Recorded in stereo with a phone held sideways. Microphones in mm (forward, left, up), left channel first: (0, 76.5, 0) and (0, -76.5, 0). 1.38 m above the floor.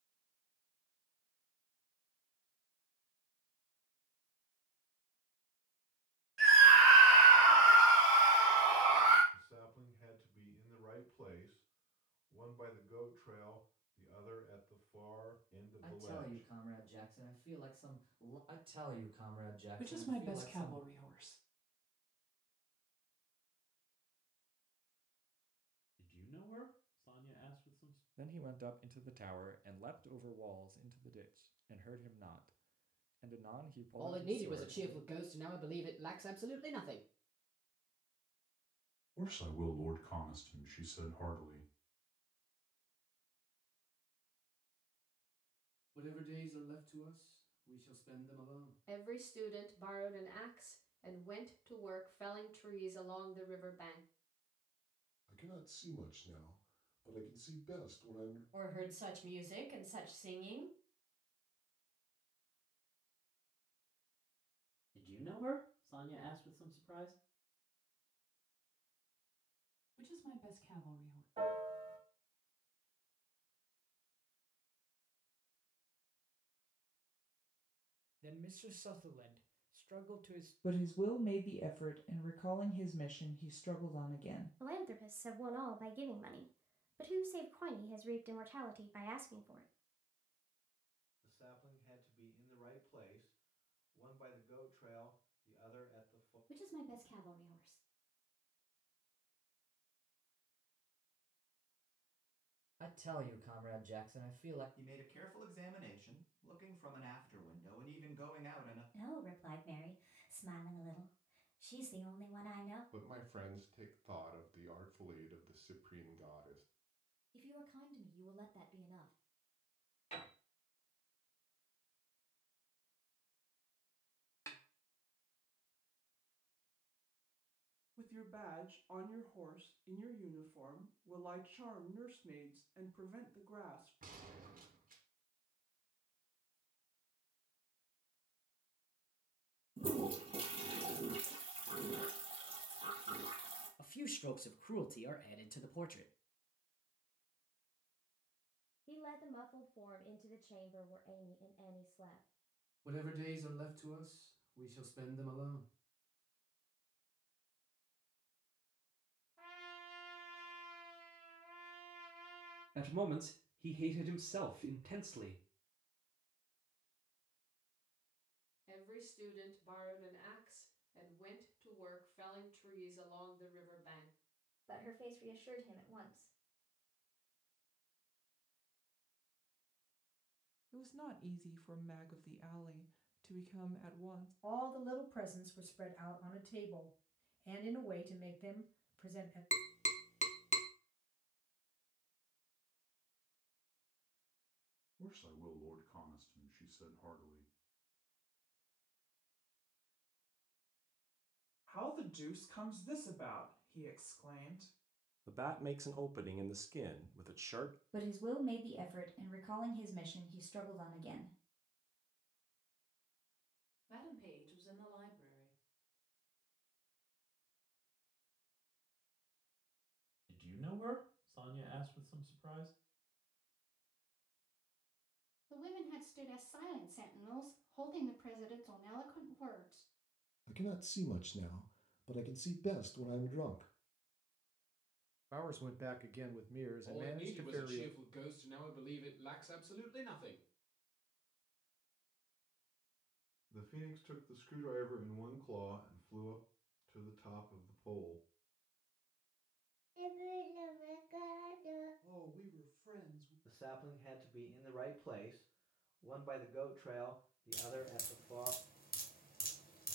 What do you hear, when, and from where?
6.4 s a scream: centre (ahead or behind), 1.1 m
9.3 s a man speaking: 40° left (ahead or behind), 3 m
15.8 s a man speaking: 45° left (ahead or behind), 1.8 m
18.5 s a man speaking: 35° right (ahead or behind), 1.5 m
19.8 s a woman speaking: 15° left (ahead or behind), 2 m
26.0 s a man speaking: 70° left (ahead or behind), 0.8 m
28.2 s a man speaking: 70° right (ahead or behind), 0.5 m
34.0 s a man speaking: 10° right (ahead or behind), 0.7 m
39.2 s a man speaking: 30° left (ahead or behind), 3 m
46.0 s a man speaking: 40° left (ahead or behind), 2 m
48.9 s a woman speaking: 20° left (ahead or behind), 2.0 m
55.3 s a man speaking: 25° left (ahead or behind), 3 m
58.5 s a woman speaking: 50° right (ahead or behind), 1.5 m
65.0 s a man speaking: 15° left (ahead or behind), 2.5 m
70.0 s a woman speaking: 40° left (ahead or behind), 3.5 m
71.4 s a piano: 35° right (ahead or behind), 1.6 m
78.2 s a man speaking: 65° right (ahead or behind), 0.7 m
80.6 s a woman speaking: 55° left (ahead or behind), 0.5 m
84.6 s a woman speaking: 15° right (ahead or behind), 0.8 m
91.2 s a man speaking: 45° left (ahead or behind), 2 m
96.5 s a woman speaking: 50° left (ahead or behind), 2.5 m
102.8 s a man speaking: 55° right (ahead or behind), 0.7 m
104.8 s a man speaking: 55° left (ahead or behind), 2 m
108.9 s a woman speaking: 20° left (ahead or behind), 3.5 m
112.9 s a man speaking: 40° right (ahead or behind), 1.1 m
117.3 s a woman speaking: 35° right (ahead or behind), 1.1 m
120.1 s a piano: 45° left (ahead or behind), 2.0 m
124.5 s a snare drum: 20° left (ahead or behind), 0.8 m
128.0 s a woman speaking: 10° right (ahead or behind), 1.3 m
134.0 s a gunshot: 65° right (ahead or behind), 0.9 m
139.8 s a toilet flushing: 35° right (ahead or behind), 1.5 m
143.8 s a man speaking: 70° left (ahead or behind), 0.6 m
148.9 s a woman speaking: 50° left (ahead or behind), 0.7 m
152.8 s a man speaking: 20° right (ahead or behind), 1.5 m
159.4 s a trumpet: centre (ahead or behind), 1.5 m
162.8 s a man speaking: 55° right (ahead or behind), 0.7 m
168.7 s a woman speaking: 50° left (ahead or behind), 3 m
174.7 s a woman speaking: 10° right (ahead or behind), 1.6 m
180.7 s a woman speaking: 5° left (ahead or behind), 0.6 m
184.4 s a woman speaking: 10° left (ahead or behind), 1.7 m
189.5 s tapping: 50° left (ahead or behind), 0.6 m
195.0 s a man speaking: 10° left (ahead or behind), 2 m
201.7 s a woman speaking: 25° left (ahead or behind), 2.5 m
205.3 s a man speaking: 20° right (ahead or behind), 0.6 m
207.9 s a woman speaking: 25° right (ahead or behind), 1.1 m
213.9 s a woman speaking: 40° left (ahead or behind), 3 m
220.3 s a man speaking: 30° right (ahead or behind), 1.6 m
225.5 s a woman speaking: 20° left (ahead or behind), 2.5 m
230.5 s a man speaking: 50° left (ahead or behind), 0.6 m
235.3 s a man speaking: 15° right (ahead or behind), 0.7 m
236.8 s a man speaking: 30° left (ahead or behind), 2.5 m
243.5 s a man speaking: 5° left (ahead or behind), 1.3 m
250.0 s singing: 65° right (ahead or behind), 1.0 m
252.0 s a woman speaking: 55° right (ahead or behind), 1.5 m
253.4 s a man speaking: 5° left (ahead or behind), 1.0 m
257.5 s dripping: 75° left (ahead or behind), 1.0 m